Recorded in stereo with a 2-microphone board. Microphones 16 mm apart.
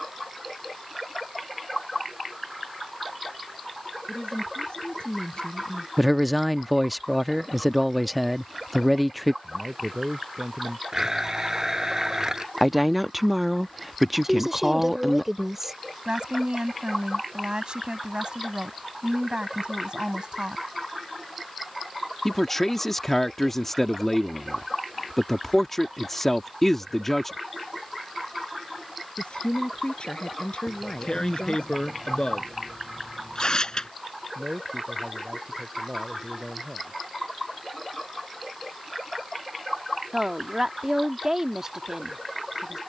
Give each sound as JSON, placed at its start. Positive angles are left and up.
{"t": 4.1, "sound": "a woman speaking", "side_deg": 80}
{"t": 6.0, "sound": "a man speaking", "side_deg": 0}
{"t": 9.4, "sound": "a man speaking", "side_deg": -35}
{"t": 10.9, "sound": "a blender", "side_deg": -30}
{"t": 12.6, "sound": "a woman speaking", "side_deg": -5}
{"t": 14.2, "sound": "a woman speaking", "side_deg": -10}
{"t": 16.0, "sound": "a woman speaking", "side_deg": -65}
{"t": 22.2, "sound": "a man speaking", "side_deg": 20}
{"t": 29.2, "sound": "a woman speaking", "side_deg": 70}
{"t": 30.7, "sound": "tearing paper", "side_deg": 45}
{"t": 34.4, "sound": "a man speaking", "side_deg": -70}
{"t": 40.1, "sound": "a woman speaking", "side_deg": -30}